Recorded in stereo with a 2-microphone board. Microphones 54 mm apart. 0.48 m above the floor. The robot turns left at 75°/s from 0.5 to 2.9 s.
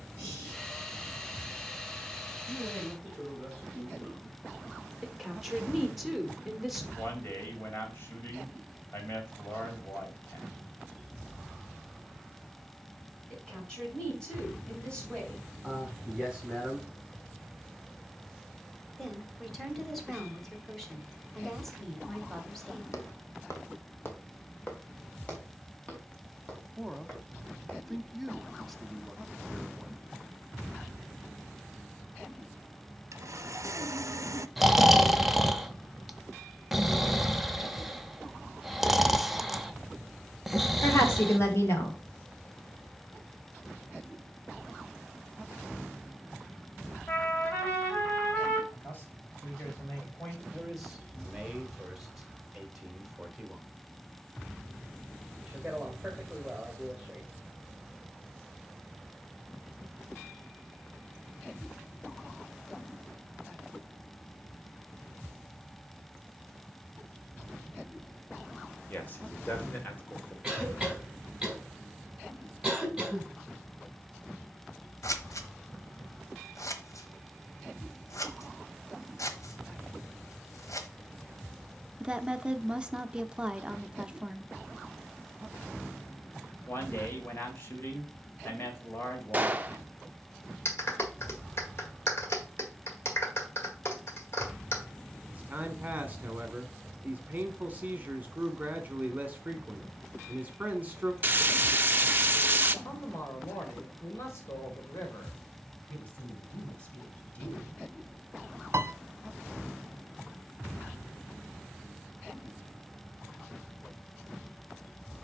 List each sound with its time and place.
0.1 s breathing: centre (ahead or behind), 4 m; by 0.6 s 10° right (ahead or behind), 4 m
2.5 s a man speaking: 155° right, 3 m; by 4.4 s 175° left, 3 m
5.0 s a woman speaking: 5° right (ahead or behind), 1.5 m
7.0 s a man speaking: 45° left (ahead or behind), 3 m
13.3 s a woman speaking: 15° left (ahead or behind), 5 m
15.6 s a man speaking: 5° right (ahead or behind), 4.5 m
19.0 s a woman speaking: 5° left (ahead or behind), 2.0 m
22.9 s footsteps: 70° left (ahead or behind), 1.1 m; by 27.8 s 15° left (ahead or behind), 4.5 m
26.8 s a man speaking: centre (ahead or behind), 0.7 m
33.1 s sawing: 65° right (ahead or behind), 0.5 m
34.6 s snoring: 5° right (ahead or behind), 0.6 m
40.8 s a woman speaking: 50° left (ahead or behind), 1.9 m
47.1 s a trumpet: 25° left (ahead or behind), 3 m
48.7 s a man speaking: 40° left (ahead or behind), 3 m
50.5 s a man speaking: 5° right (ahead or behind), 1.9 m
55.4 s a man speaking: 10° right (ahead or behind), 2 m
68.9 s a man speaking: 35° left (ahead or behind), 1.9 m
70.4 s a cough: 5° right (ahead or behind), 4.5 m
75.0 s scissors: 70° left (ahead or behind), 1.1 m
82.0 s a woman speaking: 20° right (ahead or behind), 0.7 m
86.7 s a man speaking: 45° left (ahead or behind), 2.5 m
89.3 s a gunshot: 30° right (ahead or behind), 0.5 m
90.7 s a clap: 50° left (ahead or behind), 1.6 m
95.3 s a man speaking: 30° right (ahead or behind), 1.1 m
101.2 s frying: 35° right (ahead or behind), 0.6 m
102.8 s a man speaking: 50° left (ahead or behind), 1.7 m
105.7 s a woman speaking: 20° left (ahead or behind), 4.5 m
108.7 s a piano: 55° right (ahead or behind), 0.7 m